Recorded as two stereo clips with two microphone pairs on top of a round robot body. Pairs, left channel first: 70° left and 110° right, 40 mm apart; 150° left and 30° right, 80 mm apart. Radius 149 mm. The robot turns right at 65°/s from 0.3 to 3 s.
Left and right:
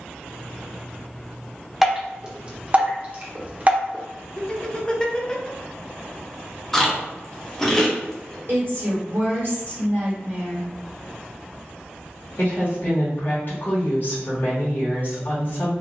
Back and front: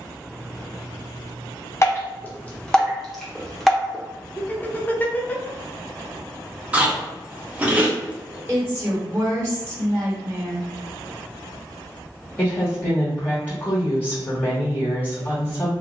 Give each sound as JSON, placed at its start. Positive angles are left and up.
{"t": 1.8, "sound": "dripping", "azimuth_deg": 165, "distance_m": 1.1}
{"t": 4.4, "sound": "laughter", "azimuth_deg": 105, "distance_m": 0.9}
{"t": 6.7, "sound": "chewing", "azimuth_deg": 10, "distance_m": 1.1}
{"t": 8.5, "sound": "a woman speaking", "azimuth_deg": -85, "distance_m": 1.5}
{"t": 12.4, "sound": "a woman speaking", "azimuth_deg": 85, "distance_m": 1.3}